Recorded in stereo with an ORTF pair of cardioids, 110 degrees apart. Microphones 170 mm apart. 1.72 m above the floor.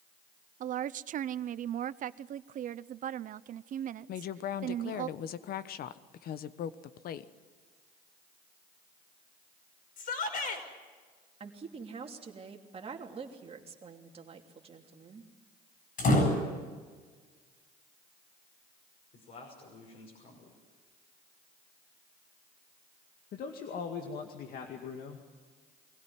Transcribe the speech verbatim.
A large churning may be more effectively cleared of the buttermilk in a few minutes. Major Brown declared it was a crack shot because it broke the plate. Stop it! I'm keeping house today, but I don't live here, explained the delightful gentleman. His last illusions crumbled. But don't you always want to be happy, Bruno?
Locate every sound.
0.6 s a woman speaking: 50° right, 0.7 m
4.1 s a woman speaking: 65° left, 1.2 m
10.0 s a shout: 55° left, 5.5 m
11.4 s a woman speaking: 35° right, 3 m
16.0 s a door slam: 55° left, 8.5 m
19.1 s a man speaking: 60° left, 6 m
23.3 s a man speaking: 65° left, 2 m